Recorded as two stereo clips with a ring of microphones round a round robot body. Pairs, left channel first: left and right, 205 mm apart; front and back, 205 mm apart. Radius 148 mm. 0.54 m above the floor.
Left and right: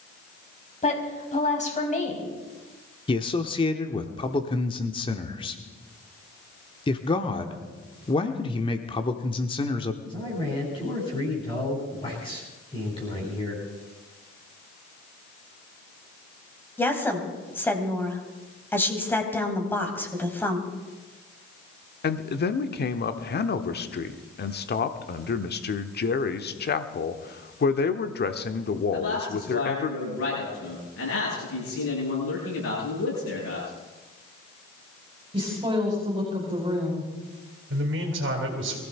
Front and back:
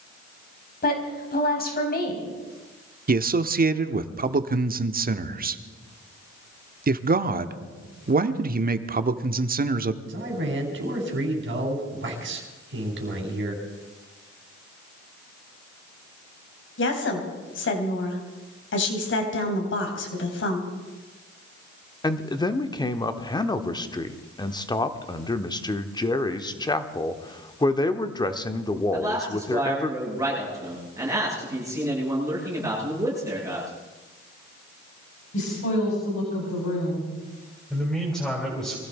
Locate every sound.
0.8 s a woman speaking: 40° left, 4.5 m
3.1 s a man speaking: 150° left, 1.0 m
10.0 s a man speaking: 160° left, 4 m
16.8 s a woman speaking: 10° left, 3.5 m
22.0 s a man speaking: 65° left, 1.1 m
28.9 s a man speaking: 105° left, 10 m
35.3 s a woman speaking: 25° right, 5 m
37.7 s a man speaking: 90° right, 3 m